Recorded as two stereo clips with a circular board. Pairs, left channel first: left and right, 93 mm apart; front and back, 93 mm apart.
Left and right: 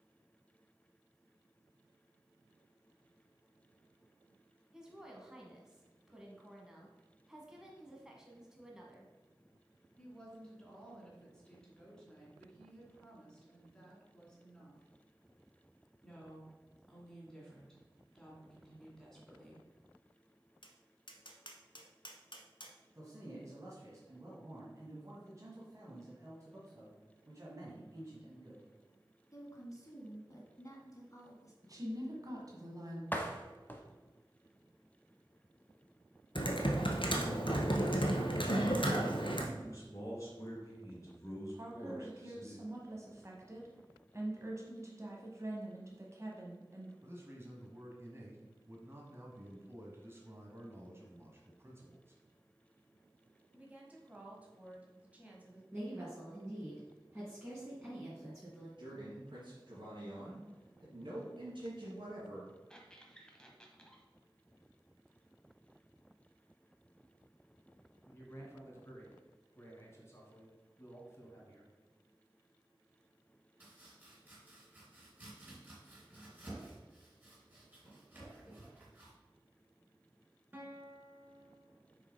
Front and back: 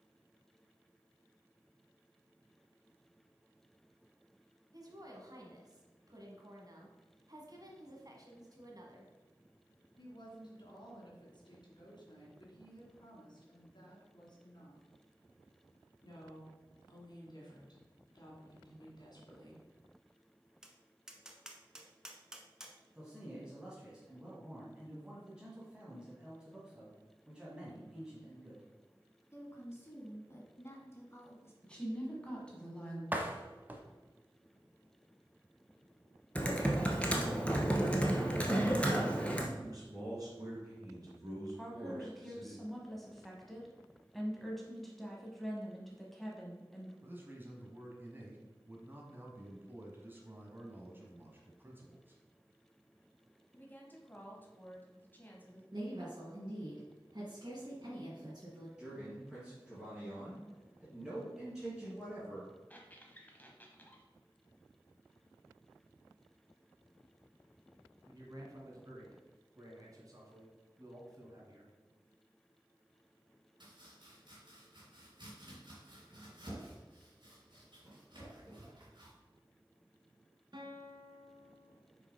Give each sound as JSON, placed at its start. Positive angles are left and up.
{"t": 4.7, "sound": "a woman speaking", "azimuth_deg": -170, "distance_m": 1.5}
{"t": 10.0, "sound": "a woman speaking", "azimuth_deg": 10, "distance_m": 2.5}
{"t": 16.0, "sound": "a woman speaking", "azimuth_deg": 10, "distance_m": 2.5}
{"t": 20.6, "sound": "tapping", "azimuth_deg": 100, "distance_m": 0.9}
{"t": 22.9, "sound": "a man speaking", "azimuth_deg": -105, "distance_m": 1.8}
{"t": 29.3, "sound": "a woman speaking", "azimuth_deg": 50, "distance_m": 1.8}
{"t": 31.6, "sound": "a woman speaking", "azimuth_deg": -75, "distance_m": 1.7}
{"t": 33.1, "sound": "a door slam", "azimuth_deg": 135, "distance_m": 0.8}
{"t": 36.4, "sound": "typing on a keyboard", "azimuth_deg": 75, "distance_m": 1.2}
{"t": 39.6, "sound": "a man speaking", "azimuth_deg": 140, "distance_m": 2.5}
{"t": 41.5, "sound": "a woman speaking", "azimuth_deg": -90, "distance_m": 1.3}
{"t": 47.0, "sound": "a man speaking", "azimuth_deg": -130, "distance_m": 1.2}
{"t": 53.5, "sound": "a woman speaking", "azimuth_deg": -40, "distance_m": 1.4}
{"t": 55.7, "sound": "a woman speaking", "azimuth_deg": -170, "distance_m": 2.5}
{"t": 58.8, "sound": "a man speaking", "azimuth_deg": -90, "distance_m": 2.5}
{"t": 62.7, "sound": "a squeak", "azimuth_deg": 30, "distance_m": 1.0}
{"t": 68.1, "sound": "a man speaking", "azimuth_deg": 145, "distance_m": 2.0}
{"t": 73.6, "sound": "chopping", "azimuth_deg": -160, "distance_m": 3.0}
{"t": 80.5, "sound": "a guitar", "azimuth_deg": -155, "distance_m": 1.5}